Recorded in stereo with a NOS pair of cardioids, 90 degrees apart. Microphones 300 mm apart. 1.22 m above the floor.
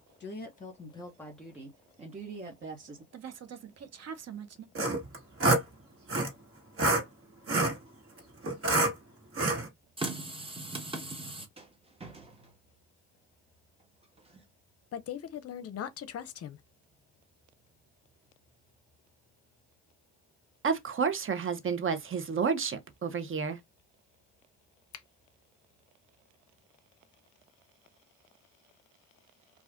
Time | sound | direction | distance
0.2 | a woman speaking | 35° left | 1.2 m
3.1 | a woman speaking | 55° right | 0.9 m
4.8 | sawing | 45° right | 1.5 m
10.0 | a running tap | 15° right | 0.9 m
11.6 | a rattle | 20° right | 1.0 m
14.9 | a woman speaking | 50° left | 0.6 m
20.6 | a woman speaking | 40° right | 0.8 m
24.9 | a finger snap | 65° left | 0.6 m